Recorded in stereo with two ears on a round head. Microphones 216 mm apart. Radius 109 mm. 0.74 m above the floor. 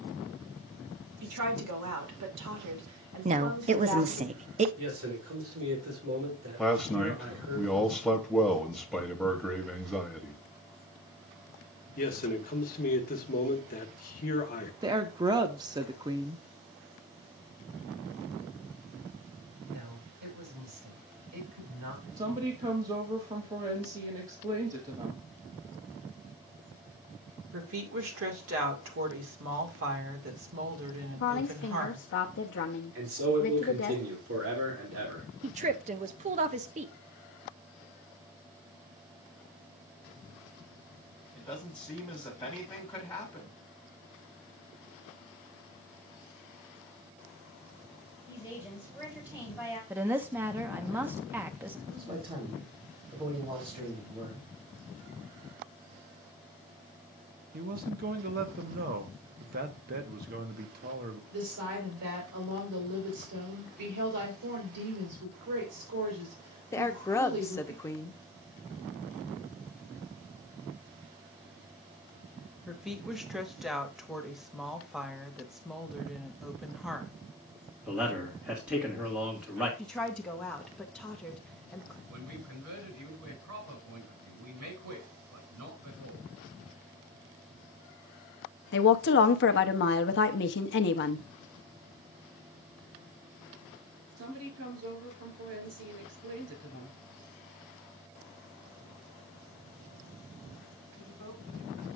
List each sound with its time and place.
1.2 s a woman speaking: 80° right, 1.9 m
3.2 s a woman speaking: 30° right (ahead or behind), 0.5 m
4.8 s a man speaking: 60° right (ahead or behind), 3 m
6.6 s a man speaking: centre (ahead or behind), 0.8 m
12.0 s a man speaking: 35° left (ahead or behind), 1.2 m
14.8 s a woman speaking: 20° right (ahead or behind), 0.6 m
19.7 s a woman speaking: 80° right, 4.5 m
22.2 s a woman speaking: 30° right (ahead or behind), 1.3 m
27.5 s a woman speaking: 55° right (ahead or behind), 1.7 m
31.2 s a woman speaking: 50° left (ahead or behind), 0.7 m
33.0 s a man speaking: 55° right (ahead or behind), 2 m
35.4 s a woman speaking: 30° right (ahead or behind), 0.5 m
41.3 s a man speaking: 5° left (ahead or behind), 3 m
48.3 s a woman speaking: 5° right (ahead or behind), 4.5 m
49.9 s a woman speaking: 10° right (ahead or behind), 0.6 m
51.9 s a man speaking: 20° right (ahead or behind), 3 m
57.5 s a man speaking: 40° right (ahead or behind), 0.9 m
61.3 s a woman speaking: 70° right (ahead or behind), 3.5 m
66.7 s a woman speaking: 10° left (ahead or behind), 0.6 m
72.7 s a woman speaking: centre (ahead or behind), 1.0 m
77.9 s a man speaking: 5° right (ahead or behind), 1.3 m
79.8 s a woman speaking: 5° left (ahead or behind), 0.7 m
82.1 s a man speaking: 75° right (ahead or behind), 6 m
88.7 s a woman speaking: 45° left (ahead or behind), 0.6 m
94.2 s a woman speaking: 70° right (ahead or behind), 5 m
101.0 s a man speaking: 60° right (ahead or behind), 6.5 m